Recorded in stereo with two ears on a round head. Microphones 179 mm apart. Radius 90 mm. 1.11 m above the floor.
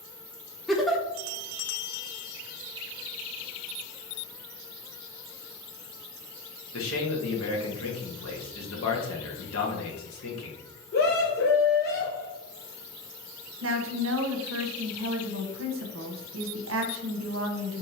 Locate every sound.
0.7 s a giggle: centre (ahead or behind), 0.7 m
6.7 s a man speaking: 75° left (ahead or behind), 1.4 m
10.9 s a scream: 50° left (ahead or behind), 0.9 m
13.6 s a woman speaking: 70° right (ahead or behind), 0.7 m